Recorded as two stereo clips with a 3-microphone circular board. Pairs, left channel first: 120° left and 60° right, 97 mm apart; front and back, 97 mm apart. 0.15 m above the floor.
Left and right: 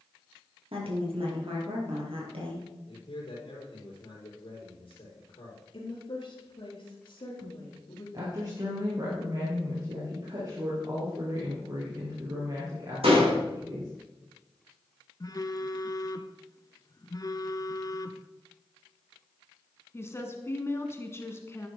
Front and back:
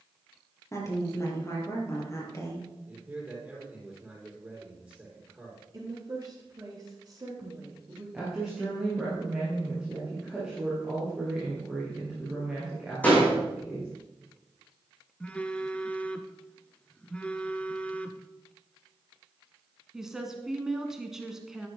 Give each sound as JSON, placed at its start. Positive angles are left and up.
{"t": 0.7, "sound": "a woman speaking", "azimuth_deg": -55, "distance_m": 4.0}
{"t": 2.9, "sound": "a man speaking", "azimuth_deg": 105, "distance_m": 5.0}
{"t": 5.7, "sound": "a woman speaking", "azimuth_deg": 140, "distance_m": 4.0}
{"t": 8.1, "sound": "a woman speaking", "azimuth_deg": -100, "distance_m": 3.5}
{"t": 13.0, "sound": "a door slam", "azimuth_deg": -75, "distance_m": 5.0}
{"t": 15.2, "sound": "a phone buzzing", "azimuth_deg": 75, "distance_m": 0.8}
{"t": 19.9, "sound": "a woman speaking", "azimuth_deg": 100, "distance_m": 1.6}